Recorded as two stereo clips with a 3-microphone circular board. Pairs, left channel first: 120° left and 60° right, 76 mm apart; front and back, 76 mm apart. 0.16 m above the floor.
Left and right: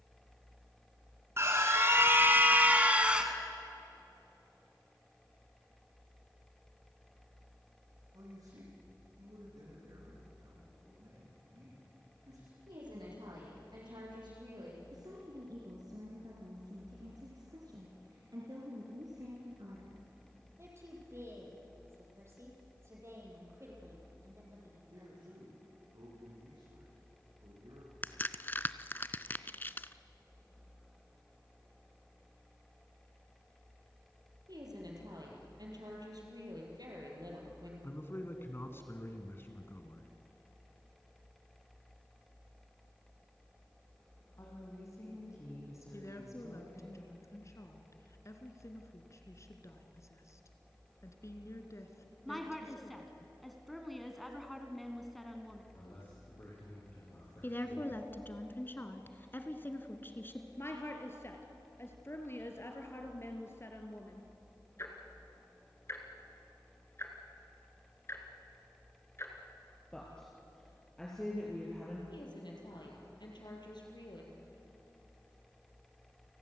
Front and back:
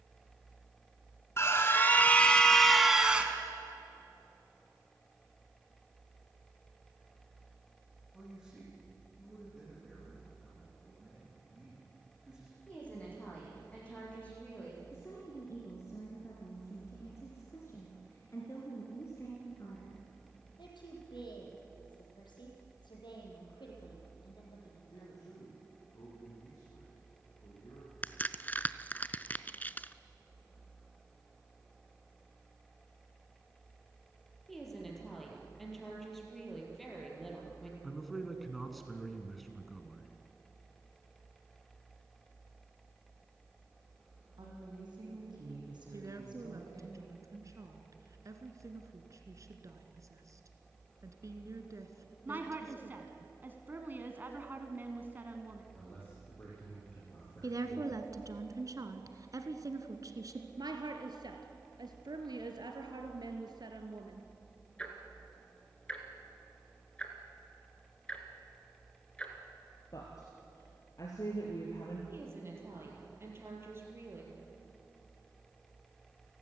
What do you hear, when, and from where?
1.4 s a scream: 30° right, 2.0 m; by 3.4 s 130° right, 1.7 m
8.1 s a man speaking: 95° right, 9 m
12.7 s a woman speaking: 75° right, 7.5 m
14.9 s a woman speaking: 45° right, 3 m
20.6 s a woman speaking: 5° right, 5.5 m
24.9 s a man speaking: 45° right, 7 m
28.0 s a crack: 60° left, 0.5 m
34.5 s a woman speaking: 90° right, 4.5 m
37.8 s a man speaking: 90° left, 1.7 m
44.4 s a woman speaking: 170° left, 7.5 m
45.9 s a woman speaking: 155° left, 1.9 m
52.2 s a woman speaking: 150° right, 1.4 m
55.7 s a man speaking: 70° left, 6.5 m
57.4 s a woman speaking: 175° left, 1.5 m
60.6 s a woman speaking: 175° left, 2.5 m
64.8 s ticking: 70° left, 2.5 m
69.9 s a woman speaking: 40° left, 3 m
72.1 s a woman speaking: 125° left, 4.5 m